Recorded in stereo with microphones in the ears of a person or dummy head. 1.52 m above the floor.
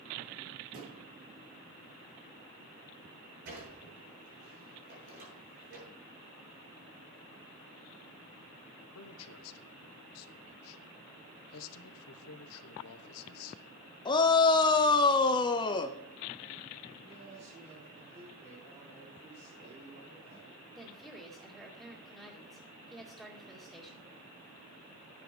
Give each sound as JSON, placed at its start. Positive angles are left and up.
{"t": 0.7, "sound": "a thud", "side_deg": -40, "distance_m": 7.5}
{"t": 3.5, "sound": "a sliding door", "side_deg": -55, "distance_m": 9.5}
{"t": 8.9, "sound": "a man speaking", "side_deg": 75, "distance_m": 1.4}
{"t": 14.1, "sound": "a shout", "side_deg": 25, "distance_m": 0.7}
{"t": 17.0, "sound": "a man speaking", "side_deg": -30, "distance_m": 3.5}
{"t": 20.8, "sound": "a woman speaking", "side_deg": -5, "distance_m": 2.0}